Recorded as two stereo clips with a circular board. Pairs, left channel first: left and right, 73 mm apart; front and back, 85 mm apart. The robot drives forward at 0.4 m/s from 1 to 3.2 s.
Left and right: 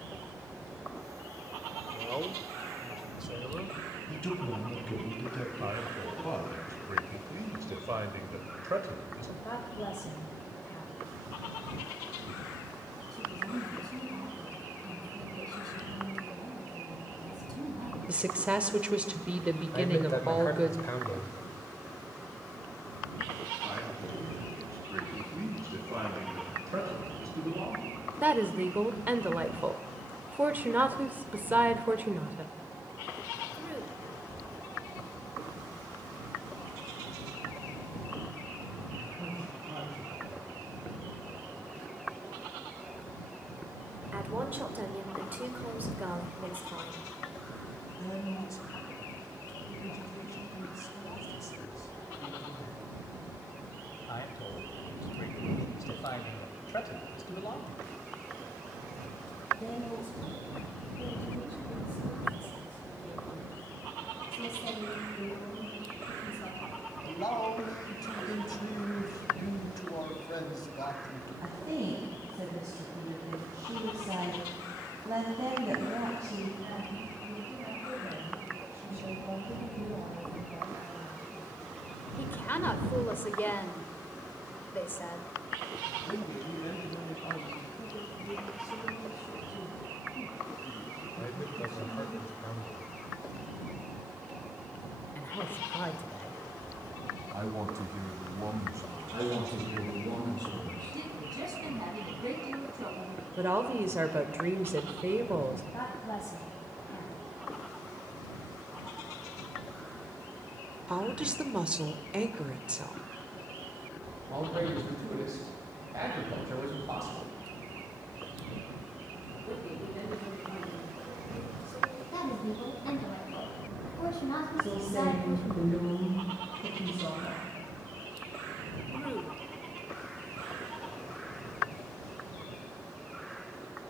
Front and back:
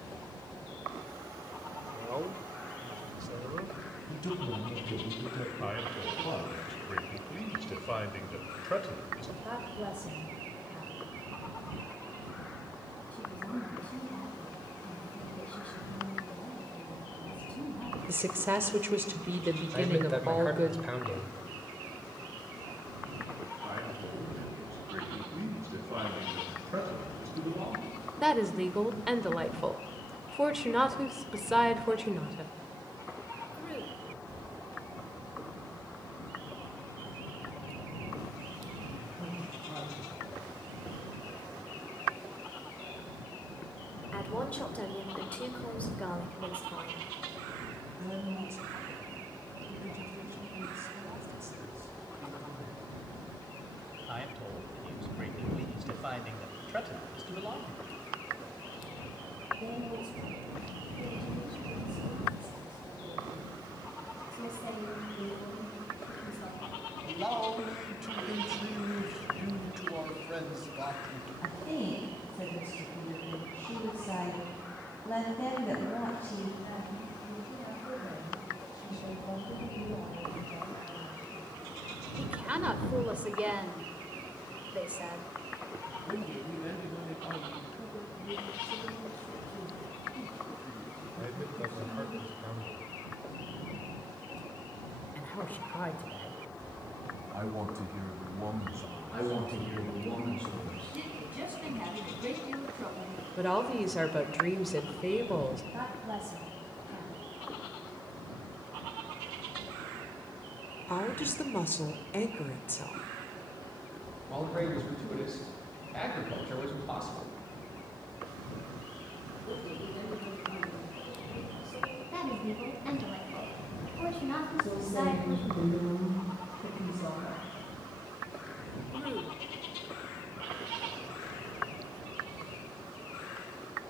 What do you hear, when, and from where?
1.9 s a man speaking: 155° right, 0.8 m; by 3.8 s 170° right, 1.1 m
4.1 s a man speaking: 15° left, 3 m
5.6 s a man speaking: 85° right, 1.6 m
9.4 s a woman speaking: 115° left, 1.2 m
13.1 s a woman speaking: 75° right, 3.5 m
18.1 s a woman speaking: 145° right, 1.0 m
19.7 s a man speaking: 100° left, 1.4 m
23.6 s a man speaking: 130° right, 6.5 m
28.2 s a woman speaking: 100° right, 0.8 m
33.5 s a woman speaking: 60° right, 1.3 m
38.9 s a man speaking: 90° right, 7.5 m
44.1 s a woman speaking: 55° right, 1.4 m
47.9 s a woman speaking: 125° left, 3 m
54.1 s a man speaking: 95° left, 1.9 m
59.5 s a woman speaking: 175° left, 4 m
64.3 s a woman speaking: 35° left, 4.5 m
67.0 s a man speaking: 95° left, 2 m
71.4 s a woman speaking: 60° right, 3 m
76.6 s a woman speaking: 35° right, 8.5 m
82.2 s a woman speaking: 120° left, 1.1 m
86.0 s a woman speaking: 65° left, 2.0 m
91.2 s a man speaking: 125° left, 1.8 m
95.2 s a man speaking: 50° left, 0.9 m
97.3 s a man speaking: 130° right, 1.8 m
99.1 s a man speaking: 75° right, 6 m
100.9 s a woman speaking: 110° right, 3 m
103.4 s a woman speaking: 90° right, 1.2 m
105.7 s a woman speaking: 125° left, 2 m
110.9 s a woman speaking: 35° right, 0.8 m
114.3 s a man speaking: 75° right, 2.5 m
119.4 s a woman speaking: 35° right, 6.5 m
122.1 s a woman speaking: 75° left, 3 m
124.6 s a woman speaking: straight ahead, 4.5 m
128.9 s a woman speaking: 135° left, 1.0 m